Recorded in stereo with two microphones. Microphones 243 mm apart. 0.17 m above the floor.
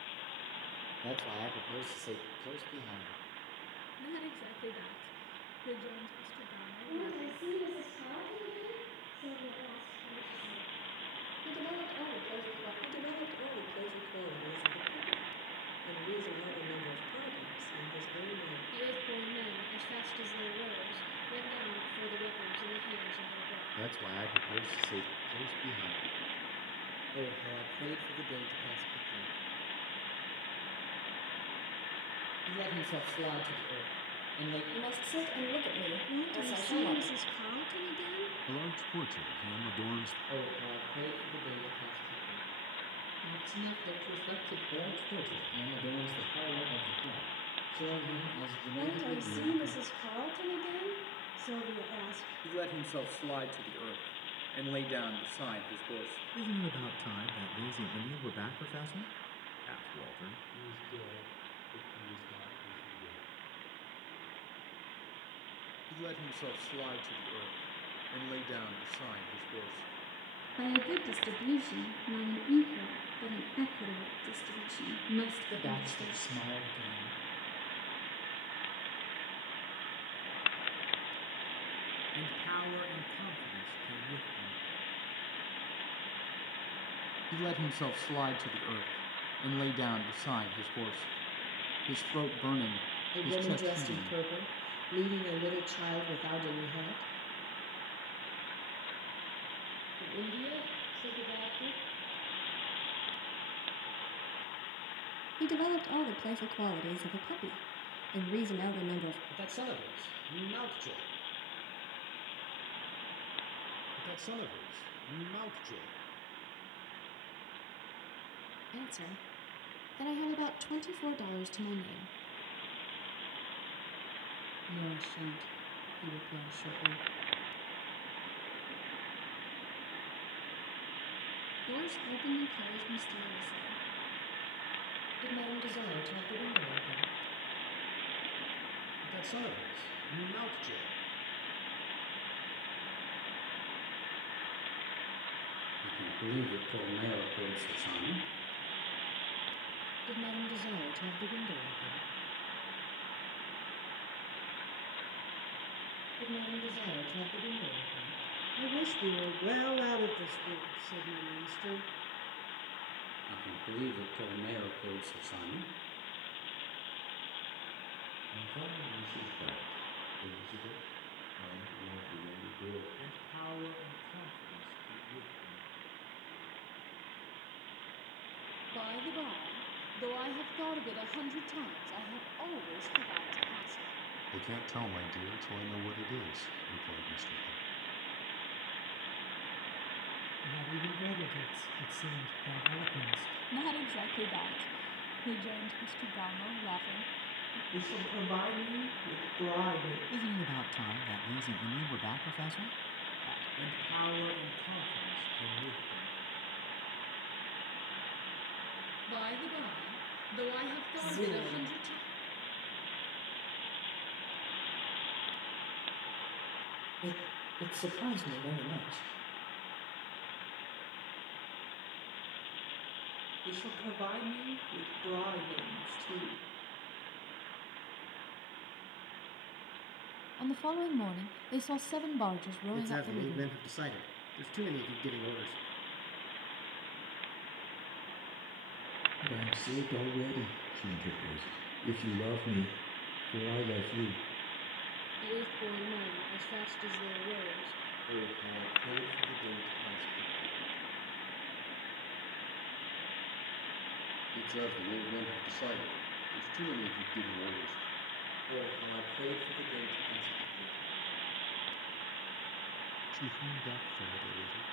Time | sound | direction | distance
1.0 | a man speaking | 5° right (ahead or behind) | 4 m
4.0 | a woman speaking | 50° left (ahead or behind) | 2.5 m
6.9 | a woman speaking | 40° right (ahead or behind) | 8.5 m
11.4 | a woman speaking | 5° right (ahead or behind) | 9.5 m
12.8 | a woman speaking | 55° left (ahead or behind) | 4 m
18.7 | a woman speaking | 45° right (ahead or behind) | 3.5 m
23.8 | a man speaking | 5° right (ahead or behind) | 2.5 m
27.1 | a man speaking | 25° right (ahead or behind) | 2.5 m
32.5 | a man speaking | 30° left (ahead or behind) | 5 m
34.7 | a woman speaking | 20° left (ahead or behind) | 8 m
36.1 | a woman speaking | 55° left (ahead or behind) | 1.8 m
38.5 | a man speaking | 20° left (ahead or behind) | 1.2 m
40.3 | a man speaking | 40° right (ahead or behind) | 6 m
43.2 | a woman speaking | 70° right (ahead or behind) | 6 m
44.7 | a man speaking | 35° left (ahead or behind) | 7 m
48.7 | a woman speaking | 10° right (ahead or behind) | 5.5 m
52.4 | a man speaking | 10° left (ahead or behind) | 3 m
56.3 | a man speaking | 10° left (ahead or behind) | 2.5 m
60.5 | a man speaking | 35° left (ahead or behind) | 9.5 m
65.9 | a man speaking | 15° left (ahead or behind) | 2 m
70.6 | a woman speaking | 10° left (ahead or behind) | 2.5 m
75.5 | a woman speaking | 20° left (ahead or behind) | 7.5 m
82.1 | a man speaking | 50° right (ahead or behind) | 2 m
87.3 | a man speaking | 15° left (ahead or behind) | 1.1 m
93.1 | a woman speaking | 25° right (ahead or behind) | 3 m
100.0 | a woman speaking | 45° right (ahead or behind) | 4.5 m
105.4 | a woman speaking | 35° left (ahead or behind) | 1.5 m
109.3 | a man speaking | 40° right (ahead or behind) | 4.5 m
114.0 | a man speaking | 35° right (ahead or behind) | 2 m
118.7 | a woman speaking | 30° left (ahead or behind) | 1.7 m
124.7 | a woman speaking | 40° right (ahead or behind) | 2 m
131.7 | a woman speaking | 65° left (ahead or behind) | 2.5 m
135.2 | a woman speaking | 45° left (ahead or behind) | 7 m
139.0 | a man speaking | 65° right (ahead or behind) | 4 m
145.8 | a man speaking | 55° right (ahead or behind) | 6 m
150.1 | a woman speaking | 35° right (ahead or behind) | 3 m
156.2 | a woman speaking | 20° left (ahead or behind) | 9 m
158.6 | a woman speaking | 55° right (ahead or behind) | 3 m
163.3 | a man speaking | 45° right (ahead or behind) | 5 m
168.3 | a man speaking | 40° right (ahead or behind) | 7.5 m
173.0 | a man speaking | 65° right (ahead or behind) | 5 m
178.7 | a woman speaking | 10° right (ahead or behind) | 4.5 m
184.3 | a man speaking | 15° right (ahead or behind) | 1.7 m
190.4 | a man speaking | 35° left (ahead or behind) | 2.0 m
193.5 | a woman speaking | 20° left (ahead or behind) | 1.0 m
197.7 | a woman speaking | 10° right (ahead or behind) | 8.5 m
200.1 | a man speaking | 20° left (ahead or behind) | 1.0 m
203.6 | a man speaking | 65° right (ahead or behind) | 4 m
209.1 | a woman speaking | 45° right (ahead or behind) | 3 m
211.0 | a woman speaking | 25° left (ahead or behind) | 10 m
217.0 | a man speaking | 5° right (ahead or behind) | 7 m
223.4 | a woman speaking | 25° right (ahead or behind) | 8 m
230.4 | a woman speaking | 20° left (ahead or behind) | 1.1 m
232.7 | a man speaking | 55° right (ahead or behind) | 2.5 m
239.2 | a man speaking | 5° left (ahead or behind) | 3.5 m
245.2 | a woman speaking | 25° right (ahead or behind) | 2.5 m
248.1 | a man speaking | 80° right | 6 m
254.3 | a man speaking | 35° left (ahead or behind) | 6.5 m
258.5 | a man speaking | 75° right (ahead or behind) | 9.5 m
263.1 | a man speaking | 15° left (ahead or behind) | 1.7 m